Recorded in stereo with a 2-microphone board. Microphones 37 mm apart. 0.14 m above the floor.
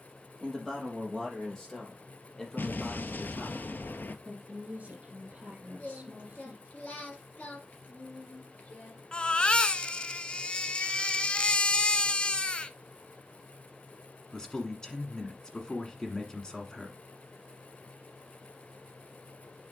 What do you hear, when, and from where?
0.4 s a man speaking: 5° left (ahead or behind), 4 m; by 3.6 s 25° left (ahead or behind), 2.5 m
2.6 s an explosion: 70° left (ahead or behind), 0.6 m
4.2 s a woman speaking: 45° right (ahead or behind), 2.5 m
5.8 s singing: 55° left (ahead or behind), 2.5 m
9.1 s a baby crying: 30° left (ahead or behind), 0.6 m
14.3 s a man speaking: 20° left (ahead or behind), 1.3 m